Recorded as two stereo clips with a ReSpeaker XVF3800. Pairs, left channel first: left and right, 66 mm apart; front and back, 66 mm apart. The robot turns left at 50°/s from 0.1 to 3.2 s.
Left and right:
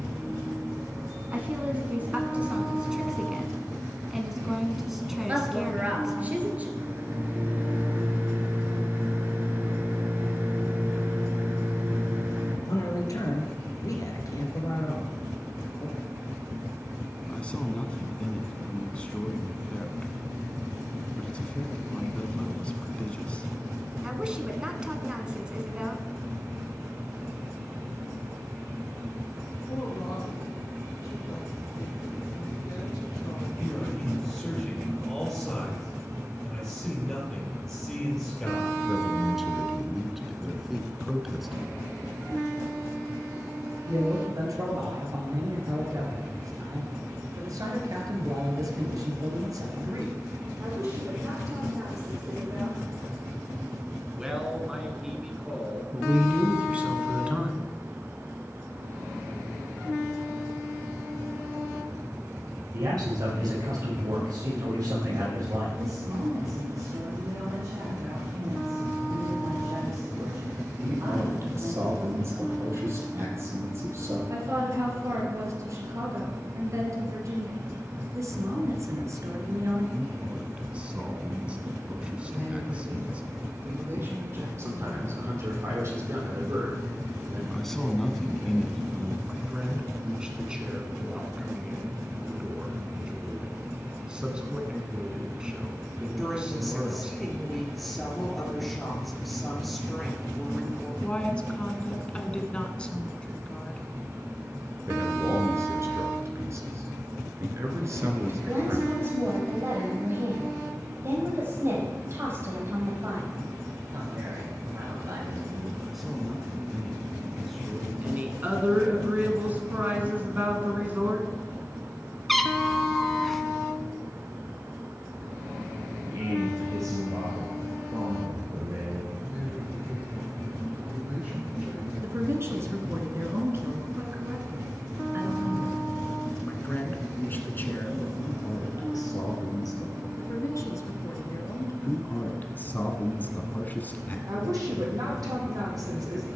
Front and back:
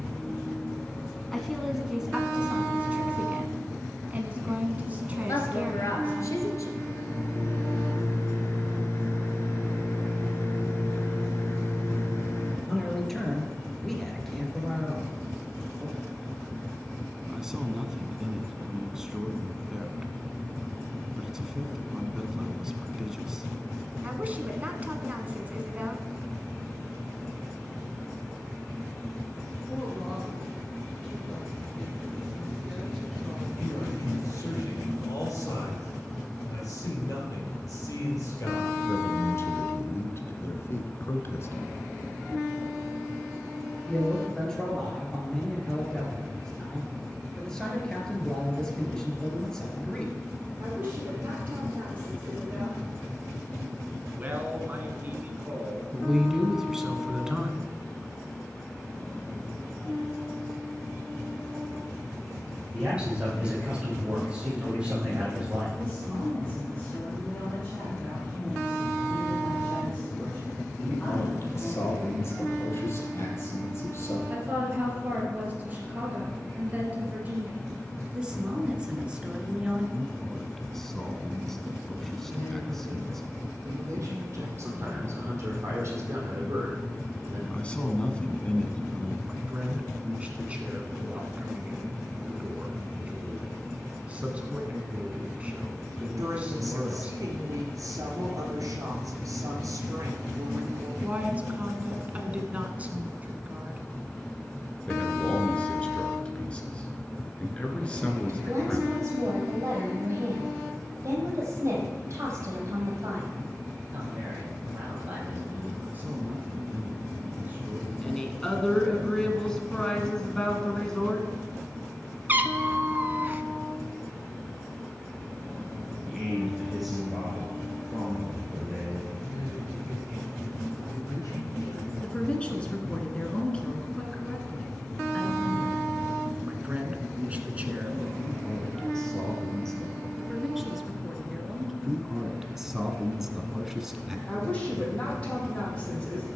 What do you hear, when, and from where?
1.3 s a woman speaking: 75° right, 1.3 m; by 6.3 s 170° right, 1.3 m
5.3 s a woman speaking: 25° right, 2 m
6.8 s a microwave: 40° right, 2 m
12.7 s a man speaking: 85° left, 2.5 m
17.3 s a man speaking: 115° left, 1.0 m
24.0 s a woman speaking: 150° right, 1.2 m
29.7 s a woman speaking: 85° left, 4 m
33.6 s a man speaking: 5° left, 4.5 m
38.9 s a man speaking: 5° right, 1.3 m
43.9 s a man speaking: 80° right, 3.5 m
50.6 s a woman speaking: 120° right, 4.5 m
54.2 s a man speaking: 160° right, 1.6 m
55.9 s a man speaking: 110° right, 1.5 m
62.7 s a man speaking: 105° right, 5.5 m
65.8 s a woman speaking: 80° right, 6 m
70.8 s a man speaking: 45° right, 4 m
74.3 s a woman speaking: 120° right, 3 m
78.1 s a woman speaking: 110° right, 2 m
79.9 s a man speaking: 70° right, 1.0 m
82.3 s a man speaking: 140° right, 4.5 m
84.6 s a man speaking: 130° right, 5.5 m
87.5 s a man speaking: 15° left, 1.2 m
89.2 s a man speaking: 145° right, 1.5 m
96.2 s a woman speaking: straight behind, 3 m
101.0 s a woman speaking: 145° left, 1.3 m
104.9 s a man speaking: 65° right, 2.5 m
108.3 s a woman speaking: 140° right, 5 m
113.9 s a man speaking: 120° right, 5.5 m
115.8 s a man speaking: 175° right, 1.6 m
118.0 s a woman speaking: 70° right, 1.6 m
122.3 s a cat meowing: 175° left, 0.6 m
126.1 s a man speaking: 95° right, 1.9 m
129.2 s a man speaking: 25° right, 3.5 m
132.0 s a woman speaking: 65° right, 1.8 m
136.4 s a man speaking: 125° left, 1.4 m
138.2 s a man speaking: 80° left, 3 m
140.2 s a woman speaking: 95° left, 2.0 m
141.8 s a man speaking: 105° left, 1.1 m
144.3 s a woman speaking: 70° right, 5.5 m